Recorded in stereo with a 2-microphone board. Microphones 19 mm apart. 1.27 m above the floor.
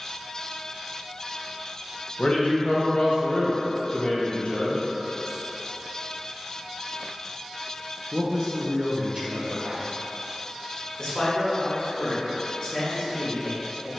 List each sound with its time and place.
2.2 s a man speaking: 60° left (ahead or behind), 1.0 m
8.1 s a man speaking: 45° right (ahead or behind), 0.5 m
11.0 s a man speaking: 35° left (ahead or behind), 1.0 m